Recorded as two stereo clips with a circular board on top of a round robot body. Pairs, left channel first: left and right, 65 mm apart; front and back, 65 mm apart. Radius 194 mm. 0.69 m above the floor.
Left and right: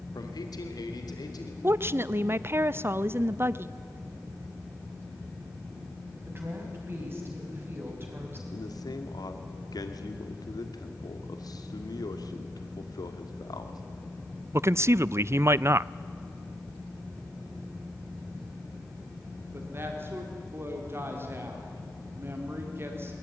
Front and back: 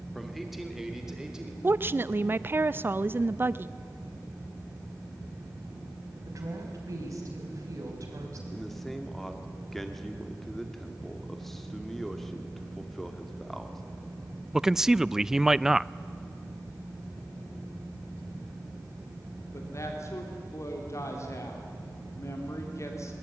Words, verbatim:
From eighteen eighty to eighteen... Fortunately, my parasol is in the buggy. The draft beast in the field turns... In the same autumn, Genji went to the temple of Sumiyoshi to fulfill his vow. But conceivably, he might not. But that sort of flow dies out. Memory gets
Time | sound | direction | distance
0.1 | a man speaking | 85° left | 2.5 m
1.6 | a woman speaking | 135° right | 0.6 m
6.2 | a woman speaking | 145° right | 5 m
8.5 | a man speaking | 85° left | 2 m
14.5 | a man speaking | 100° right | 0.5 m
19.5 | a woman speaking | 40° right | 3 m